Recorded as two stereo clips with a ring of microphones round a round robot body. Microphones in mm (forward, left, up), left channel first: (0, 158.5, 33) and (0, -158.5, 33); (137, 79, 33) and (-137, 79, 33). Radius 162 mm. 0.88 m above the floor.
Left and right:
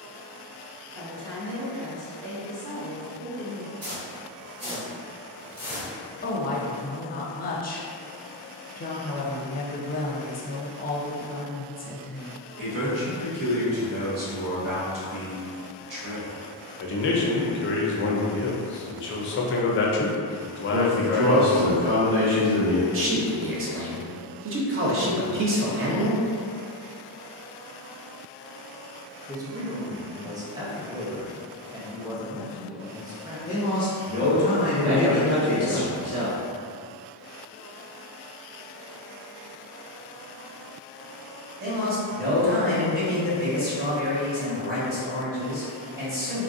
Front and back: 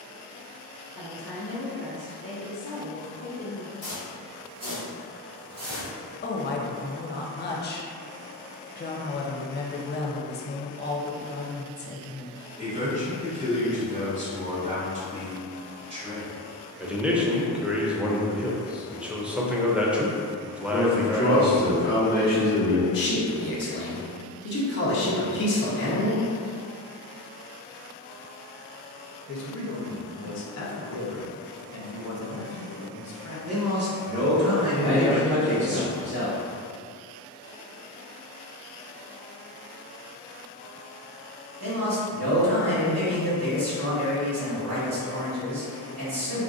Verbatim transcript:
Oh, I don't know, not much. John, however, remembered well his name, all that John had said to him. A virtue peculiar to those who are about to be betrayed. A divination carries one of the hills and shows something of that truth. Why don't we trust the combination of the sheep, he explained. Did you call a sheep a peaceful animal? His freedom was ethical, and he wasn't mentioned in his practice. They lost no time. I have a country to suit myself. They lost no time in picking the biggest strawberries and brightest oranges, and soon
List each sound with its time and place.
0.9 s a woman speaking: 85° right, 1.8 m; by 3.7 s 15° right, 0.6 m
3.8 s footsteps: 80° right, 1.0 m; by 5.9 s 175° right, 1.3 m
6.2 s a woman speaking: 40° left, 0.6 m
12.6 s a man speaking: 110° right, 1.4 m
16.8 s a man speaking: 95° left, 0.5 m
20.7 s a man speaking: 75° right, 1.8 m
22.9 s a man speaking: 45° right, 0.7 m
29.3 s a man speaking: 15° right, 0.7 m
33.5 s a man speaking: 155° left, 0.8 m
34.8 s a man speaking: 120° right, 1.3 m
41.6 s a man speaking: 150° right, 1.5 m